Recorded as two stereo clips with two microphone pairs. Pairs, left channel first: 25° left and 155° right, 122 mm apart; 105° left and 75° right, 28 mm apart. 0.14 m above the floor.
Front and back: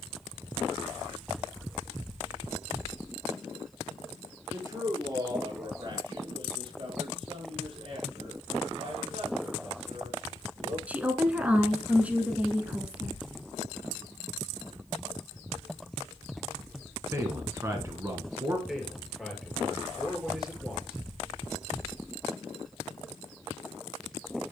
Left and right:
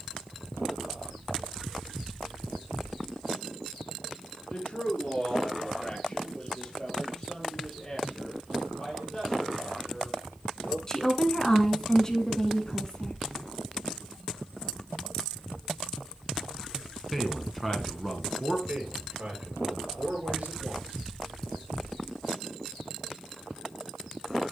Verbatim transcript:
The true law of attraction was discovered some years after by another doctor. She opened her eyes and drew the baby closer. Phelan tried to run. Poor Phelan tried to run four ways at once.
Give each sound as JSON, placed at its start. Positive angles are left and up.
{"t": 4.5, "sound": "a man speaking", "azimuth_deg": 145, "distance_m": 2.5}
{"t": 10.9, "sound": "a woman speaking", "azimuth_deg": 135, "distance_m": 1.2}
{"t": 17.1, "sound": "a man speaking", "azimuth_deg": -170, "distance_m": 1.6}
{"t": 18.7, "sound": "a man speaking", "azimuth_deg": -70, "distance_m": 3.0}